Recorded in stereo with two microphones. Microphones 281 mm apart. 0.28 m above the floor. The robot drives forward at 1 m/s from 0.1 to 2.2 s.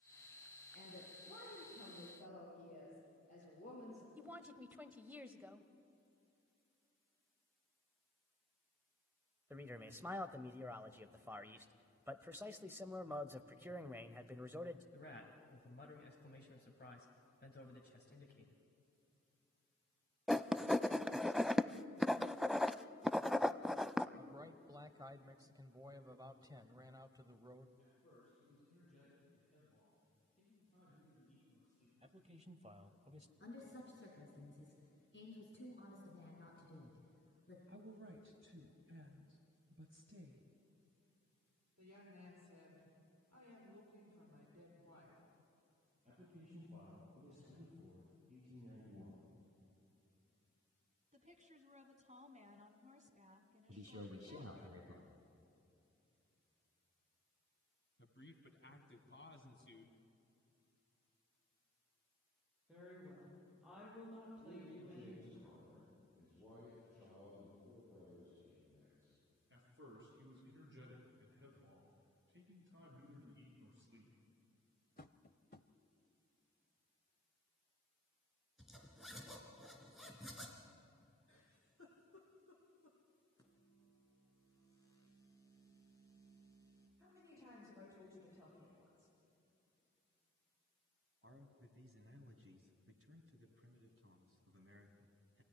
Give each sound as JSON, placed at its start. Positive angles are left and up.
{"t": 0.7, "sound": "a woman speaking", "side_deg": 35, "distance_m": 5.5}
{"t": 4.2, "sound": "a woman speaking", "side_deg": -5, "distance_m": 1.1}
{"t": 9.5, "sound": "a man speaking", "side_deg": -10, "distance_m": 0.9}
{"t": 14.9, "sound": "a man speaking", "side_deg": 35, "distance_m": 1.9}
{"t": 20.3, "sound": "writing", "side_deg": -5, "distance_m": 0.5}
{"t": 24.1, "sound": "a man speaking", "side_deg": -15, "distance_m": 1.1}
{"t": 27.8, "sound": "a man speaking", "side_deg": 25, "distance_m": 7.5}
{"t": 32.0, "sound": "a man speaking", "side_deg": -25, "distance_m": 1.3}
{"t": 33.4, "sound": "a woman speaking", "side_deg": 40, "distance_m": 4.0}
{"t": 37.7, "sound": "a woman speaking", "side_deg": -45, "distance_m": 1.5}
{"t": 41.8, "sound": "a woman speaking", "side_deg": -65, "distance_m": 8.0}
{"t": 46.0, "sound": "a man speaking", "side_deg": -25, "distance_m": 7.5}
{"t": 51.1, "sound": "a woman speaking", "side_deg": -25, "distance_m": 2.0}
{"t": 53.7, "sound": "a man speaking", "side_deg": -65, "distance_m": 2.0}
{"t": 58.0, "sound": "a man speaking", "side_deg": 45, "distance_m": 2.0}
{"t": 62.7, "sound": "a woman speaking", "side_deg": -5, "distance_m": 9.0}
{"t": 64.4, "sound": "a man speaking", "side_deg": 5, "distance_m": 9.0}
{"t": 69.5, "sound": "a man speaking", "side_deg": -45, "distance_m": 5.5}
{"t": 75.0, "sound": "tapping", "side_deg": 35, "distance_m": 0.7}
{"t": 78.6, "sound": "a zipper", "side_deg": 0, "distance_m": 3.0}
{"t": 81.3, "sound": "a giggle", "side_deg": 50, "distance_m": 4.0}
{"t": 83.4, "sound": "a microwave", "side_deg": 10, "distance_m": 3.0}
{"t": 87.0, "sound": "a woman speaking", "side_deg": -10, "distance_m": 9.5}
{"t": 91.2, "sound": "a man speaking", "side_deg": -50, "distance_m": 2.0}